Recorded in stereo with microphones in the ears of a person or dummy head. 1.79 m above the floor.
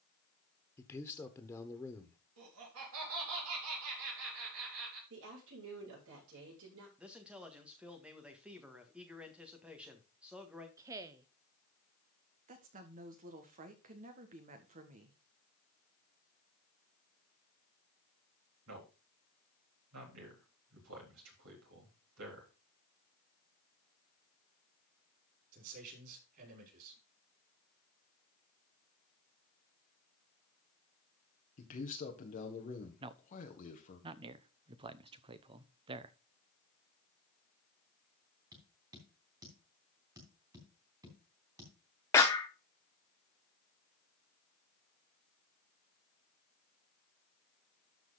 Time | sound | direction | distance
0.8 | a man speaking | 15° left (ahead or behind) | 1.2 m
2.4 | laughter | 85° right | 4 m
5.1 | a woman speaking | 75° right (ahead or behind) | 5.5 m
7.0 | a man speaking | 5° right (ahead or behind) | 1.8 m
10.8 | a woman speaking | 20° right (ahead or behind) | 0.7 m
12.5 | a woman speaking | 45° right (ahead or behind) | 1.5 m
18.7 | a man speaking | 75° right (ahead or behind) | 4 m
25.5 | a man speaking | 50° right (ahead or behind) | 5 m
31.6 | a man speaking | 40° left (ahead or behind) | 1.9 m
33.0 | a man speaking | 25° right (ahead or behind) | 0.7 m
38.5 | tapping | 20° right (ahead or behind) | 3 m
42.1 | a clap | 10° left (ahead or behind) | 0.8 m